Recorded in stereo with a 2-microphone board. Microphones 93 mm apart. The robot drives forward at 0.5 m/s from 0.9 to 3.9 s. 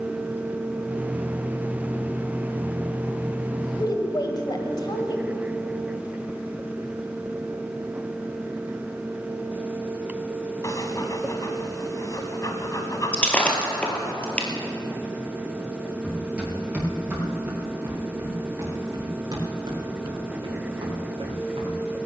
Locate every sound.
3.8 s a woman speaking: 50° left (ahead or behind), 1.7 m
10.6 s breathing: 40° left (ahead or behind), 1.4 m
13.1 s breaking glass: 10° left (ahead or behind), 2 m
16.0 s running footsteps: 10° right (ahead or behind), 6.5 m; by 22.0 s 75° right (ahead or behind), 6.5 m